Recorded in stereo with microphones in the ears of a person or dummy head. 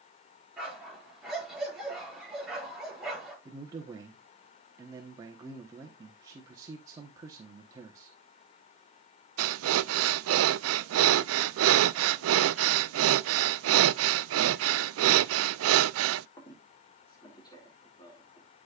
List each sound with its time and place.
0.6 s a dog barking: centre (ahead or behind), 7.5 m
3.5 s a man speaking: 20° right (ahead or behind), 1.1 m
9.4 s breathing: 80° right, 0.5 m
16.4 s a squeak: 25° left (ahead or behind), 2.5 m